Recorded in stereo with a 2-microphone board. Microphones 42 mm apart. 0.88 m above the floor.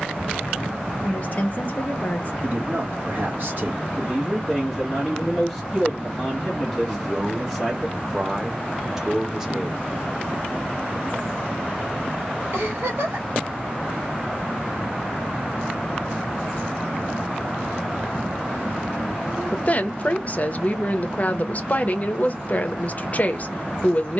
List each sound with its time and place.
1.0 s a woman speaking: 35° left (ahead or behind), 0.9 m
2.4 s a man speaking: 50° right (ahead or behind), 1.4 m
4.0 s a man speaking: centre (ahead or behind), 1.2 m
6.9 s a man speaking: 10° right (ahead or behind), 1.0 m
12.5 s a giggle: 60° right (ahead or behind), 1.8 m
19.5 s a woman speaking: 40° left (ahead or behind), 0.7 m